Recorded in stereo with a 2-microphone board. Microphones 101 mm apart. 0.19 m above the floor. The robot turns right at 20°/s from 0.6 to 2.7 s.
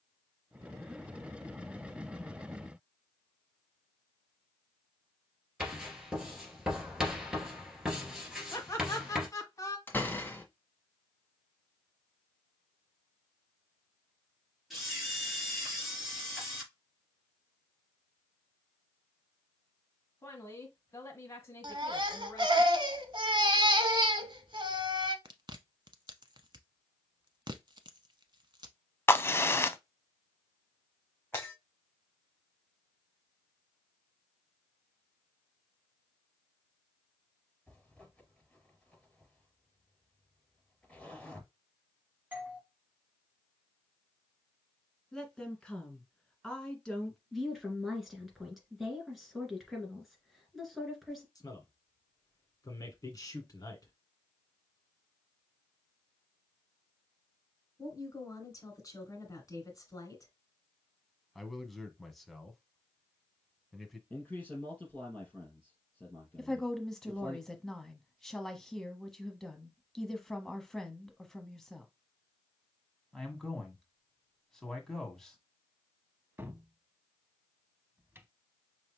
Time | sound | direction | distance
5.6 | writing | 5° right (ahead or behind) | 2 m
8.5 | laughter | 35° left (ahead or behind) | 1.8 m
9.9 | a door slam | 20° left (ahead or behind) | 1.2 m
14.7 | a camera shutter | centre (ahead or behind) | 3.5 m
20.2 | a woman speaking | 30° left (ahead or behind) | 1.6 m
21.6 | a baby crying | 50° right (ahead or behind) | 0.9 m
25.2 | chewing | 50° right (ahead or behind) | 0.7 m
29.1 | a crack | 25° left (ahead or behind) | 0.5 m
31.3 | breaking glass | 25° left (ahead or behind) | 2.5 m
37.7 | a zipper | 10° left (ahead or behind) | 4.5 m
42.3 | a doorbell | 15° right (ahead or behind) | 2 m
45.1 | a woman speaking | 10° left (ahead or behind) | 2 m
47.3 | a woman speaking | centre (ahead or behind) | 2 m
51.4 | a man speaking | 40° left (ahead or behind) | 1.8 m
57.8 | a woman speaking | 35° left (ahead or behind) | 2 m
61.4 | a man speaking | centre (ahead or behind) | 1.2 m
64.1 | a man speaking | 15° left (ahead or behind) | 4 m
66.4 | a woman speaking | 5° left (ahead or behind) | 1.1 m
73.1 | a man speaking | 5° left (ahead or behind) | 1.6 m
76.4 | a cupboard door | 20° right (ahead or behind) | 0.6 m